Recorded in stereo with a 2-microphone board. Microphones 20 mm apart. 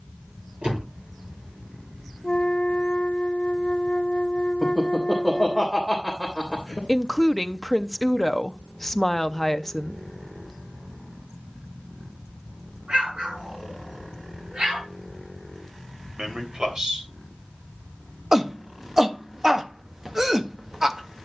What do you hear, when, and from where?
0.6 s a door slam: 85° right, 8.5 m
2.2 s a flute: 65° left (ahead or behind), 1.1 m
4.6 s laughter: 20° left (ahead or behind), 3 m
6.9 s a woman speaking: 15° left (ahead or behind), 0.6 m
12.9 s an explosion: 85° right, 7.5 m
16.2 s a man speaking: 35° right (ahead or behind), 3 m
18.3 s a shout: 20° right (ahead or behind), 0.7 m